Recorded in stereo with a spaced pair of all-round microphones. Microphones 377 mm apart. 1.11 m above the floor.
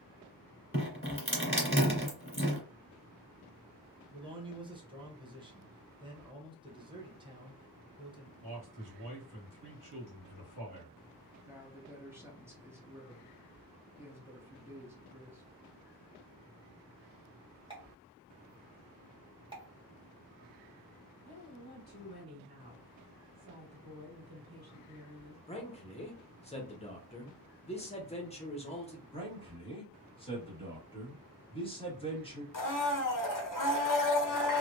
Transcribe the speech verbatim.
Bologna was a strong position, then almost a deserted town, built in... Lost his wife and three children to the fire. Now the better sentence is where he has but a few days of grace. I don't want to anyhow, sighed the boy with impatient weariness. Frankly, said the doctor, this adventure is altogether... Frankly, said the doctor, this adventure...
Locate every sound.
0.7 s dripping: 30° right (ahead or behind), 1.5 m
4.1 s a man speaking: 10° right (ahead or behind), 0.8 m
8.4 s a man speaking: 50° right (ahead or behind), 1.5 m
11.4 s a man speaking: 5° right (ahead or behind), 1.1 m
17.7 s a pop: 10° right (ahead or behind), 0.8 m
21.2 s a woman speaking: 70° right (ahead or behind), 1.6 m
25.5 s a man speaking: 15° left (ahead or behind), 0.8 m
29.1 s a man speaking: 15° left (ahead or behind), 1.3 m
32.5 s a blender: 50° left (ahead or behind), 0.7 m